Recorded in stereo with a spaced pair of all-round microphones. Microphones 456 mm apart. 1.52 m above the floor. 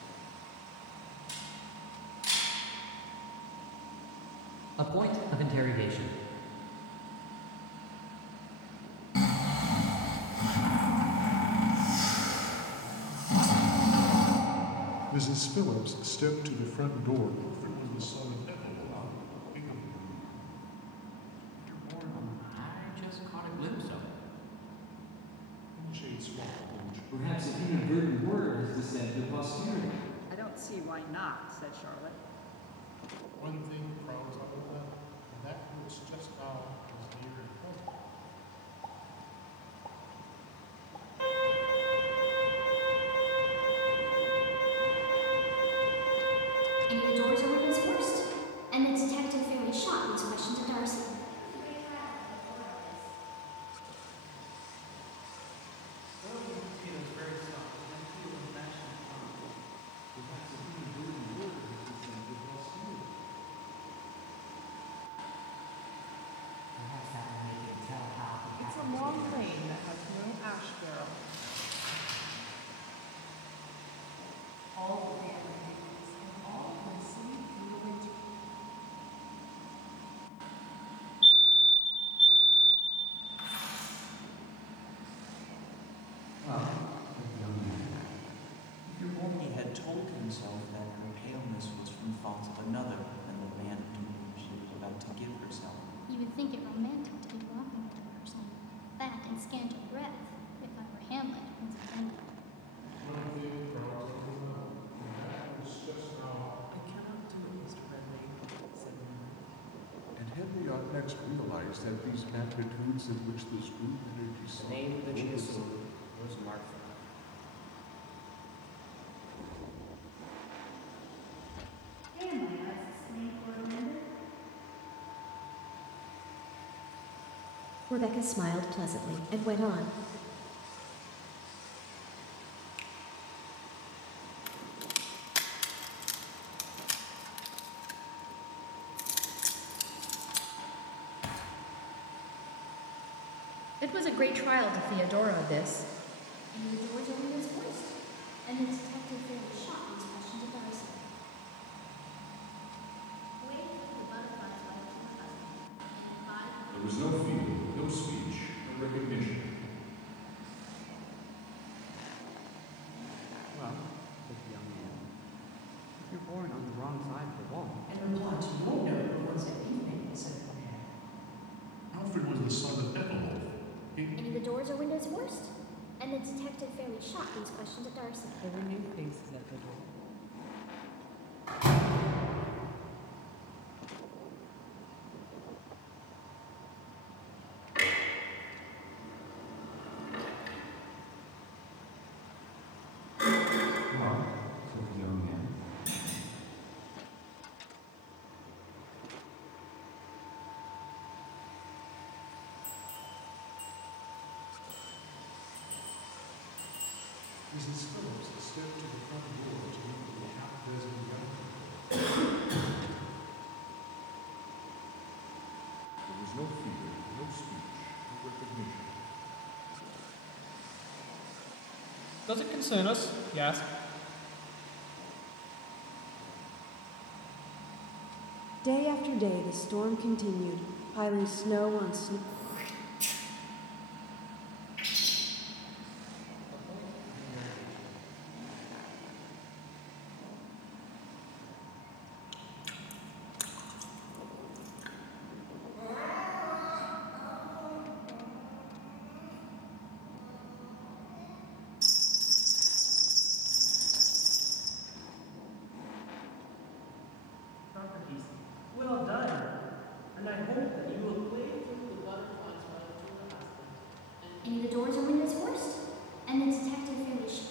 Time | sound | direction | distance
1.3 | a camera shutter | 70° right (ahead or behind) | 4 m
4.8 | a man speaking | 50° right (ahead or behind) | 0.6 m
9.2 | snoring | 30° left (ahead or behind) | 0.8 m
15.1 | a man speaking | 80° left | 0.8 m
17.4 | a man speaking | 75° left (ahead or behind) | 1.1 m
18.8 | a man speaking | 80° right | 1.7 m
22.4 | a man speaking | 50° right (ahead or behind) | 1.1 m
25.8 | a man speaking | 10° right (ahead or behind) | 1.8 m
27.1 | a man speaking | 55° left (ahead or behind) | 1.9 m
30.3 | a woman speaking | 35° left (ahead or behind) | 0.5 m
33.4 | a man speaking | 70° left (ahead or behind) | 1.1 m
37.9 | a pop | 15° left (ahead or behind) | 1.0 m
41.2 | an alarm | 60° right (ahead or behind) | 3.5 m
46.9 | a woman speaking | 40° right (ahead or behind) | 2 m
51.3 | a woman speaking | 60° right (ahead or behind) | 3.5 m
56.2 | a man speaking | 5° right (ahead or behind) | 3 m
60.1 | a man speaking | 20° left (ahead or behind) | 1.6 m
66.8 | a man speaking | 75° right (ahead or behind) | 1.3 m
68.6 | a woman speaking | 70° right (ahead or behind) | 0.6 m
71.3 | crumpling | 40° right (ahead or behind) | 3 m
74.8 | a woman speaking | 80° right | 2.0 m
81.2 | a fire alarm | 40° left (ahead or behind) | 1.3 m
83.4 | a dropped coin | 25° right (ahead or behind) | 3 m
86.4 | a man speaking | 80° right | 2 m
89.4 | a man speaking | 65° left (ahead or behind) | 1.0 m
96.1 | a woman speaking | 70° left (ahead or behind) | 0.8 m
103.0 | a man speaking | 25° right (ahead or behind) | 1.6 m
106.7 | a woman speaking | 75° right (ahead or behind) | 1.0 m
110.2 | a man speaking | 60° left (ahead or behind) | 0.8 m
114.6 | a man speaking | 60° left (ahead or behind) | 1.0 m
119.4 | footsteps | 30° left (ahead or behind) | 2 m
122.1 | a woman speaking | 15° left (ahead or behind) | 2 m
127.9 | a woman speaking | centre (ahead or behind) | 0.6 m
132.8 | a finger snap | 40° left (ahead or behind) | 0.5 m
134.5 | a crack | 70° left (ahead or behind) | 0.6 m
141.2 | a gunshot | 65° left (ahead or behind) | 0.5 m
143.8 | a woman speaking | 25° right (ahead or behind) | 0.6 m
146.5 | a woman speaking | 5° left (ahead or behind) | 2.5 m
153.4 | a woman speaking | 85° right | 2 m
156.7 | a man speaking | 20° right (ahead or behind) | 3.5 m
163.5 | a man speaking | centre (ahead or behind) | 1.1 m
167.9 | a woman speaking | 80° right | 3.5 m
171.9 | a man speaking | 55° right (ahead or behind) | 1.3 m
174.2 | a woman speaking | 10° left (ahead or behind) | 0.6 m
178.4 | a woman speaking | 15° right (ahead or behind) | 0.6 m
181.5 | a door slam | 75° right (ahead or behind) | 3 m
187.8 | a clunk | 30° left (ahead or behind) | 2.0 m
193.9 | a man speaking | 90° right | 1.7 m
195.9 | a clunk | 35° left (ahead or behind) | 2 m
202.6 | a bell | 5° right (ahead or behind) | 2.5 m
207.5 | a man speaking | 55° right (ahead or behind) | 1.4 m
211.9 | a cough | 55° right (ahead or behind) | 3 m
216.1 | a man speaking | 10° left (ahead or behind) | 1.0 m
222.3 | a man speaking | 10° left (ahead or behind) | 0.6 m
228.6 | a woman speaking | 10° left (ahead or behind) | 0.5 m
232.3 | throat clearing | 15° right (ahead or behind) | 0.7 m
234.8 | a bird | 25° left (ahead or behind) | 3 m
236.5 | a man speaking | 15° right (ahead or behind) | 2.0 m
242.3 | chewing | 30° left (ahead or behind) | 0.7 m
245.8 | crying | 20° left (ahead or behind) | 3 m
251.8 | a bell | 35° right (ahead or behind) | 0.6 m
257.7 | a man speaking | 35° left (ahead or behind) | 2.5 m
261.2 | a woman speaking | 10° right (ahead or behind) | 3 m
264.4 | a woman speaking | 40° left (ahead or behind) | 3 m